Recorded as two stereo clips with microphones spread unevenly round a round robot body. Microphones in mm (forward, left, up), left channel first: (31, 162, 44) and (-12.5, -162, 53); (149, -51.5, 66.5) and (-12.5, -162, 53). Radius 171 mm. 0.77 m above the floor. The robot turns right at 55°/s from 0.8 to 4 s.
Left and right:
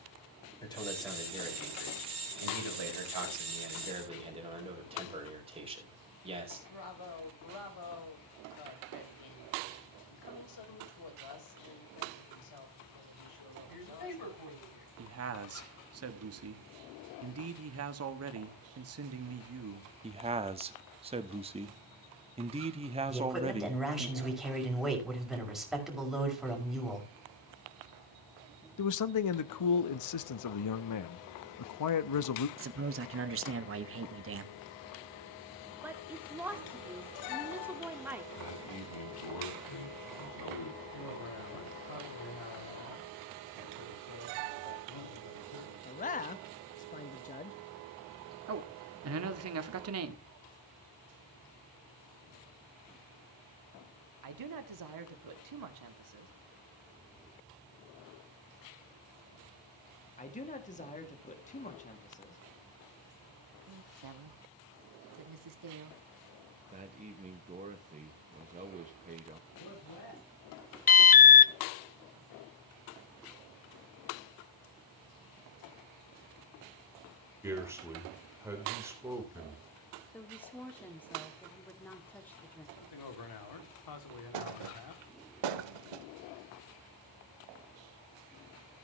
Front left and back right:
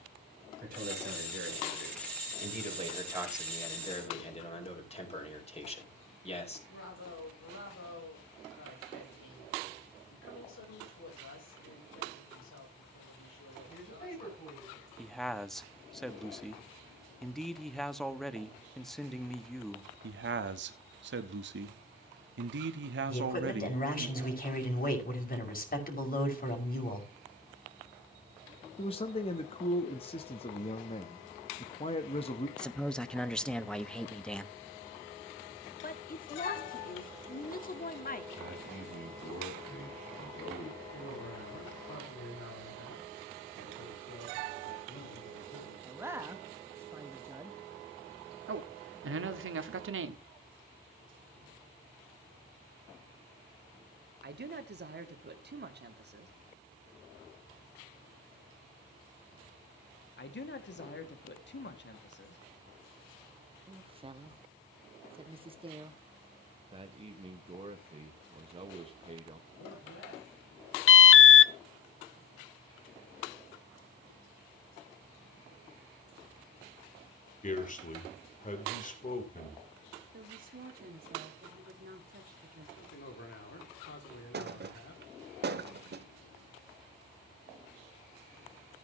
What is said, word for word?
Her tone had sounded very angry. Indeed, of late, her talks of me had invariably ended on a note of temper and irritation. Yes. Bravo, bravo. Uh, he also needs to adjust and himself. Here's a favor for you. He has, said Lucy. Indeed, he has already, in sending me you. He has, said Lucy. Indeed, he has the already. The equipment and rations we carried in weight would have been a respectable load for a mule. There was something in the cool insistence of the young man, a quiet resolution. I suppose I can understand why you hate me, Dan. But it's lost to you, and the little boy Mike. I think he's working on Zoe. To laugh, explained the judge. Oh, and another thing I forgot to name. I do not desire to put too much emphasis. I do not desire to put too much emphasis. Poor fellow, said Missus Dale. That evening, Dorothy was always paid up. Scarcely had he spoken, though he swore to himself that he would not touch the drink. Something over an hour, possibly an hour and a half.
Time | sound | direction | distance
0.6 | a man speaking | 160° left | 4.5 m
6.7 | a woman speaking | 60° left | 4 m
13.7 | a woman speaking | 105° left | 7 m
15.0 | a man speaking | 55° right | 1.6 m
20.0 | a man speaking | 170° right | 1.1 m
23.1 | a man speaking | 10° right | 5 m
28.8 | a man speaking | 100° left | 0.8 m
32.6 | a man speaking | 55° right | 1.3 m
35.8 | a woman speaking | 15° right | 1.5 m
38.4 | a man speaking | 90° left | 6 m
40.8 | a man speaking | 70° left | 4.5 m
45.9 | a man speaking | 140° left | 0.6 m
48.5 | a man speaking | 145° right | 1.6 m
54.2 | a man speaking | 120° right | 2 m
60.2 | a man speaking | 20° left | 1.9 m
63.7 | a woman speaking | 85° right | 1.7 m
66.7 | a man speaking | 145° right | 1.2 m
69.5 | a man speaking | 65° left | 8.5 m
70.9 | an alarm | 15° left | 0.7 m
77.4 | a man speaking | 15° right | 3 m
80.1 | a woman speaking | 165° left | 1.9 m
82.8 | a man speaking | 75° left | 2.5 m
84.3 | a thud | 110° right | 1.1 m